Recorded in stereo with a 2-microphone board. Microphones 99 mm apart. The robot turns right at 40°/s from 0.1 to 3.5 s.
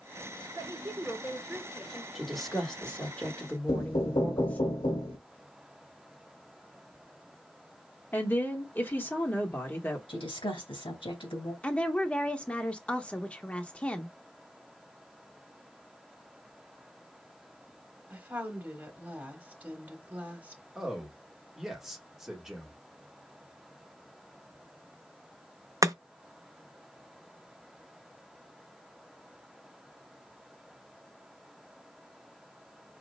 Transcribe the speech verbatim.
to discuss the subject of the morning warmth. And then, if he saw nobody, though, to discuss the subject of the warmth. And there were various matters also which harassed him. I found it at last, and a glass... Oh, yes, said Joan.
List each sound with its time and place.
0.6 s a woman speaking: 50° right, 1.0 m; by 2.0 s 10° left, 1.0 m
2.1 s a woman speaking: centre (ahead or behind), 1.3 m; by 4.7 s 15° left (ahead or behind), 1.3 m
3.7 s knocking: 70° left (ahead or behind), 1.5 m
8.1 s a woman speaking: 20° left (ahead or behind), 0.9 m
10.1 s a woman speaking: 65° left (ahead or behind), 3 m
11.6 s a woman speaking: 10° left (ahead or behind), 0.7 m
18.1 s a woman speaking: 20° right (ahead or behind), 1.4 m
20.8 s a man speaking: 5° right (ahead or behind), 1.3 m
25.8 s chopping: 35° right (ahead or behind), 0.5 m